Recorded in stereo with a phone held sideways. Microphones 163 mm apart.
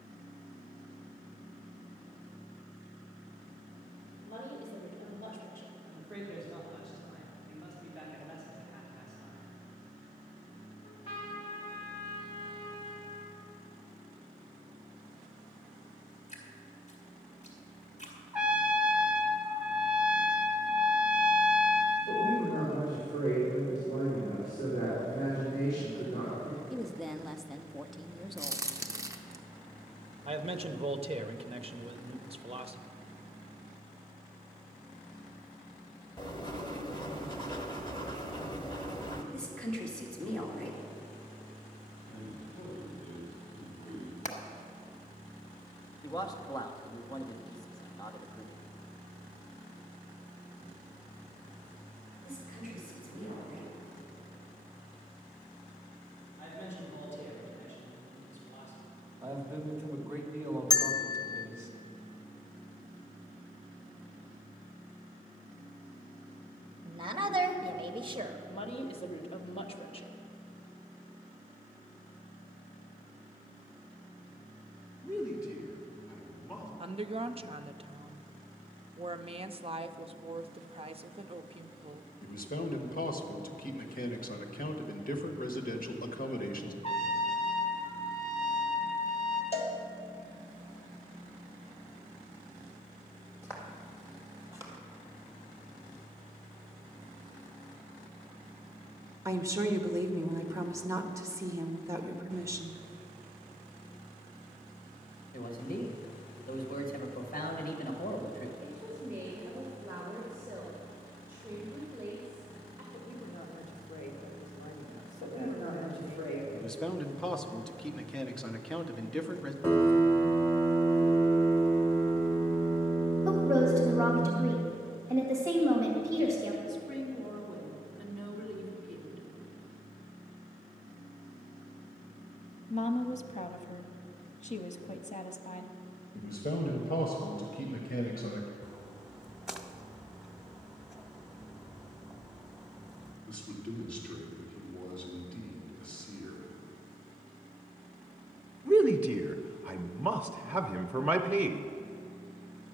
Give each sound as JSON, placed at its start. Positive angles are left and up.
{"t": 4.2, "sound": "a woman speaking", "side_deg": 75, "distance_m": 4.0}
{"t": 5.9, "sound": "a man speaking", "side_deg": 5, "distance_m": 1.9}
{"t": 10.8, "sound": "a trumpet", "side_deg": 40, "distance_m": 3.0}
{"t": 16.3, "sound": "dripping", "side_deg": 55, "distance_m": 2.5}
{"t": 18.3, "sound": "a trumpet", "side_deg": -5, "distance_m": 1.9}
{"t": 22.1, "sound": "a woman speaking", "side_deg": 30, "distance_m": 3.5}
{"t": 26.7, "sound": "a woman speaking", "side_deg": 0, "distance_m": 0.6}
{"t": 28.4, "sound": "a crack", "side_deg": -20, "distance_m": 0.7}
{"t": 30.2, "sound": "a man speaking", "side_deg": -40, "distance_m": 0.7}
{"t": 36.2, "sound": "writing", "side_deg": 30, "distance_m": 1.2}
{"t": 39.3, "sound": "a woman speaking", "side_deg": 5, "distance_m": 2.5}
{"t": 42.1, "sound": "a man speaking", "side_deg": 60, "distance_m": 3.0}
{"t": 44.2, "sound": "hammering", "side_deg": 55, "distance_m": 1.2}
{"t": 46.0, "sound": "a man speaking", "side_deg": 25, "distance_m": 1.0}
{"t": 52.2, "sound": "a woman speaking", "side_deg": 60, "distance_m": 3.5}
{"t": 56.4, "sound": "a man speaking", "side_deg": 15, "distance_m": 5.0}
{"t": 59.2, "sound": "a man speaking", "side_deg": -15, "distance_m": 2.5}
{"t": 60.7, "sound": "a bell", "side_deg": 25, "distance_m": 0.6}
{"t": 66.8, "sound": "a woman speaking", "side_deg": -35, "distance_m": 1.1}
{"t": 68.5, "sound": "a woman speaking", "side_deg": 40, "distance_m": 1.1}
{"t": 75.0, "sound": "a man speaking", "side_deg": 25, "distance_m": 2.5}
{"t": 76.8, "sound": "a woman speaking", "side_deg": -40, "distance_m": 0.5}
{"t": 82.2, "sound": "a man speaking", "side_deg": 70, "distance_m": 1.2}
{"t": 86.8, "sound": "a trumpet", "side_deg": 45, "distance_m": 1.5}
{"t": 89.5, "sound": "a cowbell", "side_deg": 45, "distance_m": 1.5}
{"t": 93.4, "sound": "footsteps", "side_deg": -10, "distance_m": 3.0}
{"t": 99.2, "sound": "a woman speaking", "side_deg": -20, "distance_m": 1.1}
{"t": 105.3, "sound": "a man speaking", "side_deg": 70, "distance_m": 1.6}
{"t": 108.6, "sound": "a woman speaking", "side_deg": -15, "distance_m": 1.9}
{"t": 112.9, "sound": "a woman speaking", "side_deg": 50, "distance_m": 1.6}
{"t": 115.2, "sound": "a woman speaking", "side_deg": 40, "distance_m": 4.0}
{"t": 116.5, "sound": "a man speaking", "side_deg": 5, "distance_m": 0.9}
{"t": 119.6, "sound": "a piano", "side_deg": 15, "distance_m": 1.5}
{"t": 123.2, "sound": "a woman speaking", "side_deg": -20, "distance_m": 2.0}
{"t": 126.6, "sound": "a woman speaking", "side_deg": 0, "distance_m": 3.0}
{"t": 132.7, "sound": "a woman speaking", "side_deg": 50, "distance_m": 0.8}
{"t": 136.2, "sound": "a man speaking", "side_deg": 75, "distance_m": 1.1}
{"t": 138.6, "sound": "a splash", "side_deg": -5, "distance_m": 0.8}
{"t": 143.3, "sound": "a man speaking", "side_deg": 5, "distance_m": 3.0}
{"t": 148.7, "sound": "a man speaking", "side_deg": -10, "distance_m": 0.5}